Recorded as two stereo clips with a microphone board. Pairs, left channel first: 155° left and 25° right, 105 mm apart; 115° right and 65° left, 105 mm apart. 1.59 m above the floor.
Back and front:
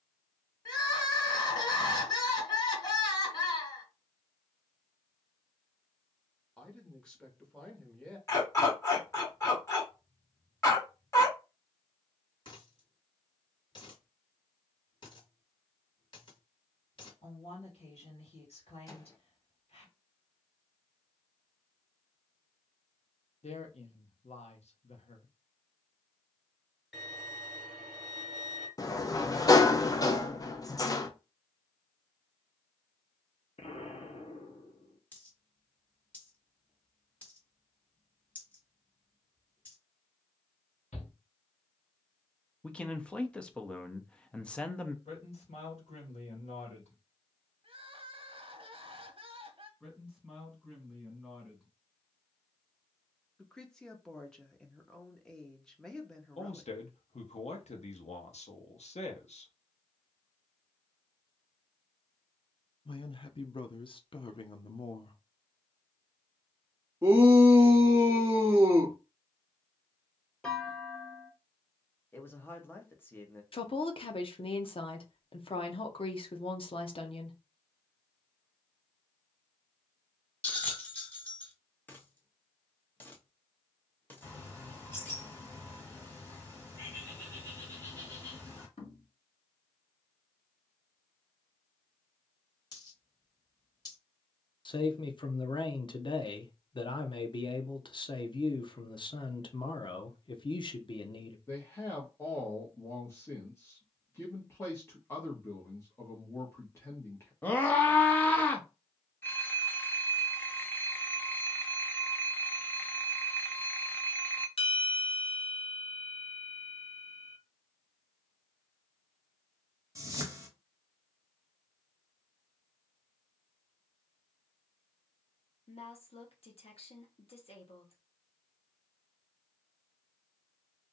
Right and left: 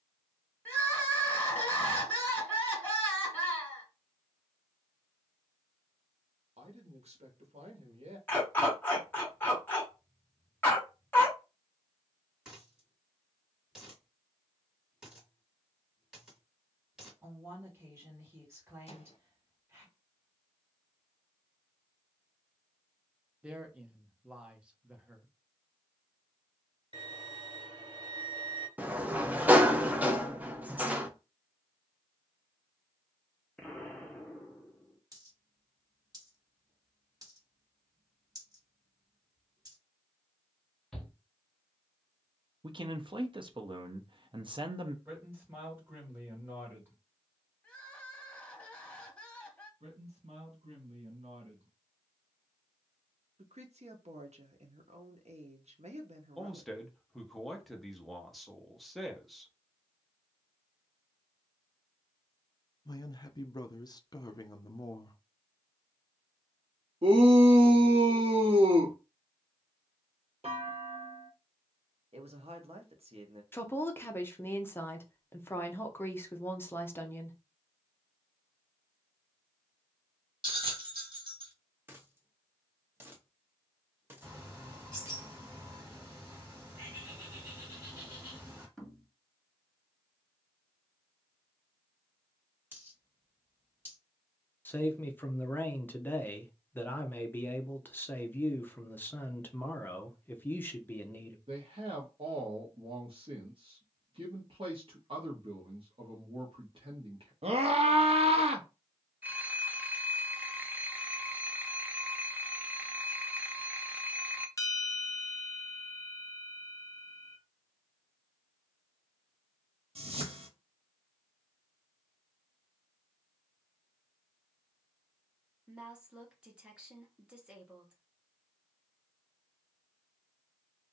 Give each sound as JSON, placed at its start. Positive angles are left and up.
{"t": 0.7, "sound": "crying", "azimuth_deg": -175, "distance_m": 1.8}
{"t": 6.6, "sound": "a man speaking", "azimuth_deg": 75, "distance_m": 1.2}
{"t": 8.3, "sound": "a dog barking", "azimuth_deg": -170, "distance_m": 1.2}
{"t": 12.4, "sound": "a dropped coin", "azimuth_deg": 150, "distance_m": 2.0}
{"t": 17.2, "sound": "a woman speaking", "azimuth_deg": 135, "distance_m": 1.8}
{"t": 18.9, "sound": "a microwave", "azimuth_deg": -140, "distance_m": 1.0}
{"t": 23.4, "sound": "a man speaking", "azimuth_deg": 145, "distance_m": 0.8}
{"t": 26.9, "sound": "a violin", "azimuth_deg": 70, "distance_m": 1.9}
{"t": 28.8, "sound": "a sliding door", "azimuth_deg": 135, "distance_m": 0.5}
{"t": 33.6, "sound": "an explosion", "azimuth_deg": 165, "distance_m": 0.9}
{"t": 35.1, "sound": "a dropped coin", "azimuth_deg": 95, "distance_m": 1.4}
{"t": 40.9, "sound": "a shout", "azimuth_deg": 160, "distance_m": 1.6}
{"t": 42.6, "sound": "a man speaking", "azimuth_deg": 80, "distance_m": 0.6}
{"t": 45.0, "sound": "a man speaking", "azimuth_deg": 140, "distance_m": 1.9}
{"t": 47.6, "sound": "crying", "azimuth_deg": -35, "distance_m": 0.8}
{"t": 49.8, "sound": "a man speaking", "azimuth_deg": 75, "distance_m": 1.8}
{"t": 53.4, "sound": "a woman speaking", "azimuth_deg": 75, "distance_m": 0.9}
{"t": 56.4, "sound": "a man speaking", "azimuth_deg": 160, "distance_m": 0.9}
{"t": 62.9, "sound": "a man speaking", "azimuth_deg": -165, "distance_m": 0.5}
{"t": 67.0, "sound": "a shout", "azimuth_deg": 45, "distance_m": 0.6}
{"t": 70.4, "sound": "a clunk", "azimuth_deg": 75, "distance_m": 1.2}
{"t": 72.1, "sound": "a man speaking", "azimuth_deg": 90, "distance_m": 1.0}
{"t": 73.5, "sound": "a woman speaking", "azimuth_deg": 180, "distance_m": 0.7}
{"t": 80.4, "sound": "a bell", "azimuth_deg": 85, "distance_m": 2.0}
{"t": 81.9, "sound": "a dropped coin", "azimuth_deg": 110, "distance_m": 0.9}
{"t": 84.2, "sound": "a bird", "azimuth_deg": 105, "distance_m": 1.6}
{"t": 88.8, "sound": "knocking", "azimuth_deg": 160, "distance_m": 1.7}
{"t": 92.7, "sound": "a dropped coin", "azimuth_deg": 130, "distance_m": 1.4}
{"t": 94.7, "sound": "a man speaking", "azimuth_deg": 180, "distance_m": 0.7}
{"t": 101.5, "sound": "a man speaking", "azimuth_deg": 95, "distance_m": 1.0}
{"t": 107.4, "sound": "a scream", "azimuth_deg": 85, "distance_m": 0.7}
{"t": 109.2, "sound": "a phone ringing", "azimuth_deg": 120, "distance_m": 0.6}
{"t": 114.6, "sound": "a bell", "azimuth_deg": -170, "distance_m": 0.6}
{"t": 120.0, "sound": "a whoosh", "azimuth_deg": 40, "distance_m": 0.9}
{"t": 125.7, "sound": "a woman speaking", "azimuth_deg": 145, "distance_m": 0.9}